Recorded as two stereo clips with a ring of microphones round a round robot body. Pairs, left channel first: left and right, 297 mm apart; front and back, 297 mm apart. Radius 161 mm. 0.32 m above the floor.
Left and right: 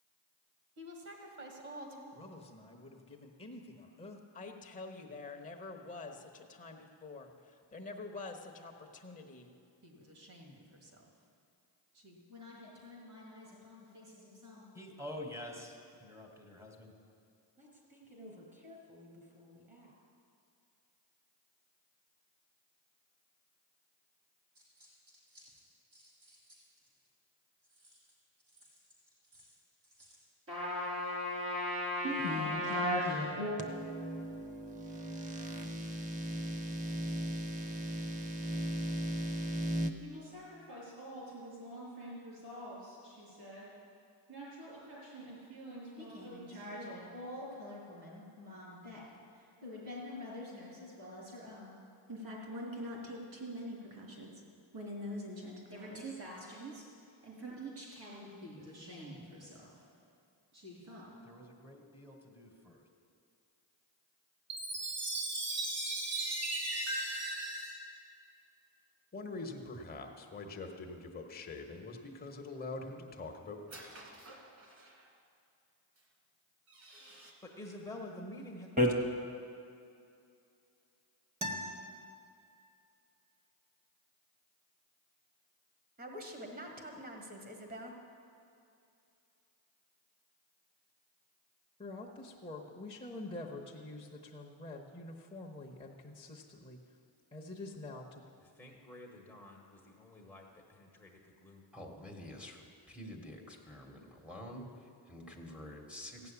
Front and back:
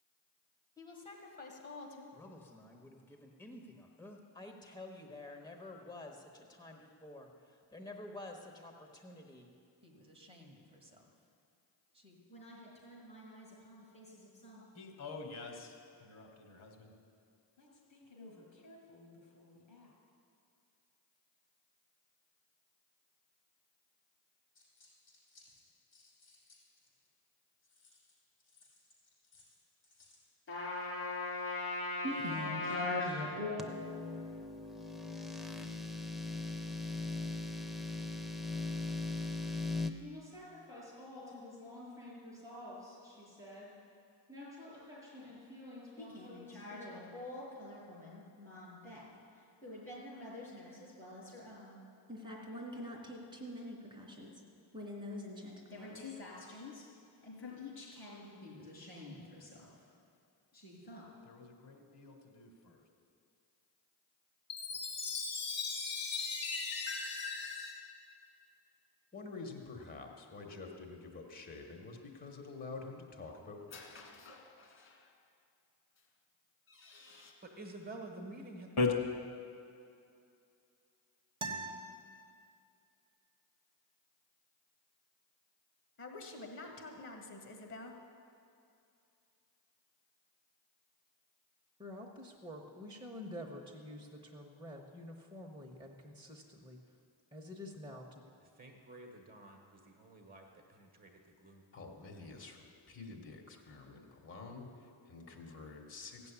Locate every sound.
0.8 s a woman speaking: 75° right, 1.6 m; by 2.0 s 30° right, 1.9 m
2.1 s a man speaking: 70° left, 1.0 m
4.3 s a woman speaking: 65° left, 1.0 m
9.8 s a woman speaking: 115° right, 1.9 m
12.3 s a woman speaking: 70° right, 5 m
14.8 s a man speaking: 10° right, 2 m
17.6 s a woman speaking: 25° right, 4.5 m
24.6 s a dropped coin: 50° right, 6 m
30.5 s a trumpet: 45° right, 5.5 m
32.0 s a woman speaking: 135° right, 4 m
33.6 s a microwave: 95° right, 0.6 m
40.0 s a woman speaking: 100° right, 6.5 m
46.0 s a woman speaking: 80° right, 6 m
52.1 s a woman speaking: 105° right, 3 m
55.7 s a woman speaking: 50° right, 5.5 m
58.4 s a woman speaking: 60° right, 6 m
61.1 s a man speaking: 10° right, 2 m
64.5 s a chime: 55° right, 2.5 m
69.1 s a man speaking: 45° left, 1.2 m
73.7 s a squeak: 45° right, 2 m
77.4 s a woman speaking: 160° left, 1.3 m
78.8 s hammering: 30° right, 1.4 m
81.4 s a guitar: 125° right, 1.5 m
86.0 s a woman speaking: 40° right, 1.7 m
91.8 s a woman speaking: 135° left, 0.9 m
98.4 s a man speaking: 165° left, 1.3 m
101.7 s a man speaking: 5° right, 1.8 m